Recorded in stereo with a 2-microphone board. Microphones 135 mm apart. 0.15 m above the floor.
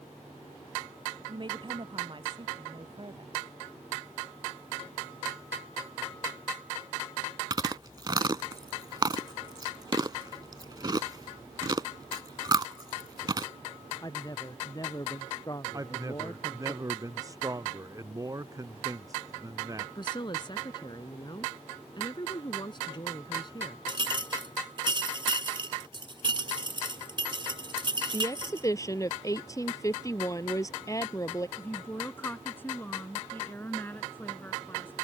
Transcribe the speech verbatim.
You may depend upon my seeking no further. I've never, never been stronger. I've never, never been stronger and more convinced than that. Priscilla's secretary, you know? And everyone who wants to join comes here. The exhibition of eighteen fifty-one was admirable. If you boil coffee too long, the aromatic flavor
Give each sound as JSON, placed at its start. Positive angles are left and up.
{"t": 1.3, "sound": "a woman speaking", "side_deg": -35}
{"t": 7.5, "sound": "chewing", "side_deg": -30}
{"t": 14.0, "sound": "a man speaking", "side_deg": 30}
{"t": 15.7, "sound": "a man speaking", "side_deg": -25}
{"t": 19.9, "sound": "a woman speaking", "side_deg": 35}
{"t": 23.9, "sound": "a clink", "side_deg": -40}
{"t": 28.1, "sound": "a woman speaking", "side_deg": 25}
{"t": 31.6, "sound": "a woman speaking", "side_deg": 15}